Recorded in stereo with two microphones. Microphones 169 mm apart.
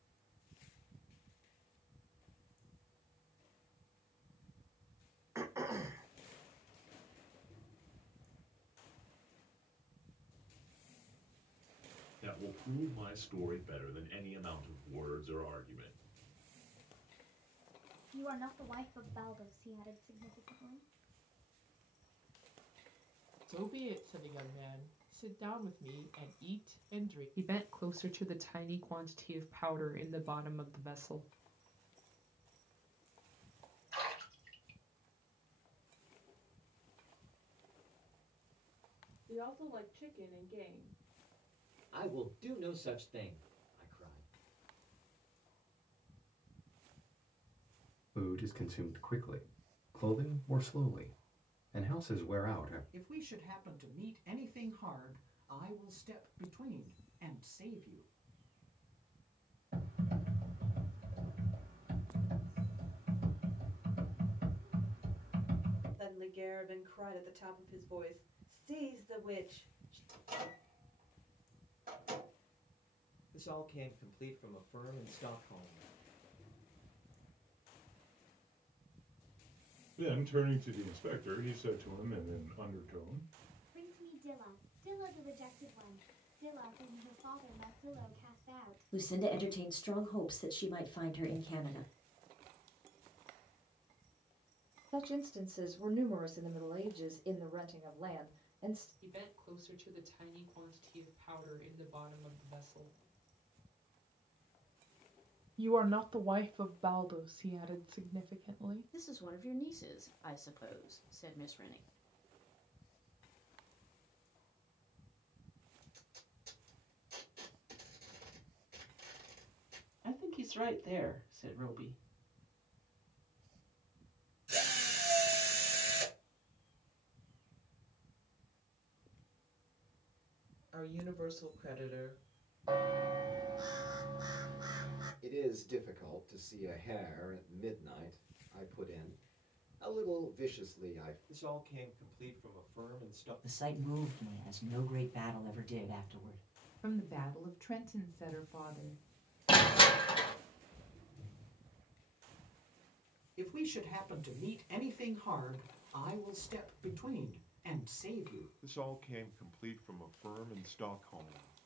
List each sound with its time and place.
5.3 s throat clearing: 15° right (ahead or behind), 0.5 m
12.2 s a man speaking: 50° right (ahead or behind), 1.7 m
18.1 s a woman speaking: 25° right (ahead or behind), 0.9 m
23.5 s a woman speaking: 30° right (ahead or behind), 0.7 m
27.4 s a woman speaking: 15° right (ahead or behind), 0.5 m
33.9 s a splash: 80° right, 2.5 m
39.3 s a woman speaking: 65° right (ahead or behind), 2 m
41.9 s a man speaking: 65° right (ahead or behind), 1.7 m
48.1 s a man speaking: 35° left (ahead or behind), 1.0 m
52.9 s a woman speaking: 60° right (ahead or behind), 1.1 m
59.7 s typing on a keyboard: 65° right (ahead or behind), 2.0 m
66.0 s a woman speaking: 50° right (ahead or behind), 2 m
70.1 s a microwave: 60° right (ahead or behind), 1.6 m
73.3 s a man speaking: 55° left (ahead or behind), 0.7 m
80.0 s a man speaking: 60° right (ahead or behind), 1.4 m
83.7 s a woman speaking: 70° right (ahead or behind), 2.5 m
88.9 s a woman speaking: 25° left (ahead or behind), 1.1 m
94.9 s a woman speaking: 30° right (ahead or behind), 1.4 m
99.0 s a woman speaking: 45° right (ahead or behind), 2.5 m
105.6 s a woman speaking: 30° right (ahead or behind), 0.6 m
108.9 s a woman speaking: 20° left (ahead or behind), 0.8 m
115.8 s tape being pulled: 70° right (ahead or behind), 2.5 m
120.0 s a woman speaking: 50° right (ahead or behind), 1.7 m
124.5 s a drill: 80° right, 2.5 m
130.7 s a woman speaking: 70° right (ahead or behind), 2 m
132.7 s a bell: 25° right (ahead or behind), 0.6 m
135.2 s a man speaking: 70° right (ahead or behind), 1.9 m
141.3 s a man speaking: 55° right (ahead or behind), 2 m
143.4 s a man speaking: 75° right (ahead or behind), 1.8 m
146.8 s a woman speaking: 15° left (ahead or behind), 1.0 m
149.5 s crushing: 30° left (ahead or behind), 0.7 m
153.4 s a woman speaking: 55° right (ahead or behind), 1.9 m
158.6 s a man speaking: 10° left (ahead or behind), 0.5 m